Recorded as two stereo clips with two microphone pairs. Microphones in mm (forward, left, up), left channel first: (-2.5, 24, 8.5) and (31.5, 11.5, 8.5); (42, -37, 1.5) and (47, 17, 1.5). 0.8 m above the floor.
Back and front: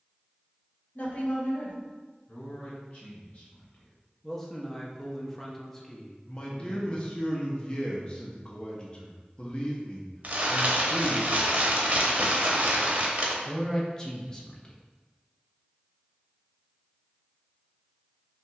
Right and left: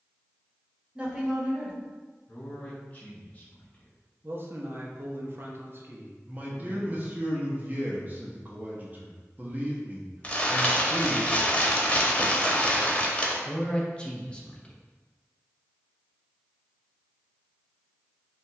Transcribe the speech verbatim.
Nothing wrong at all. You're a genius, my dear. Wilson and I pulled in front on ski. My dear Monsieur Louvière, said the coadjutor, believe me, I am free. You're a genius, my dear.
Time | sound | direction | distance
0.9 | a woman speaking | 150° left | 1.2 m
2.3 | a man speaking | 155° right | 0.8 m
4.2 | a man speaking | 85° left | 0.7 m
6.3 | a man speaking | 115° left | 0.7 m
10.2 | crumpling | 40° right | 0.7 m
13.4 | a man speaking | 140° right | 0.7 m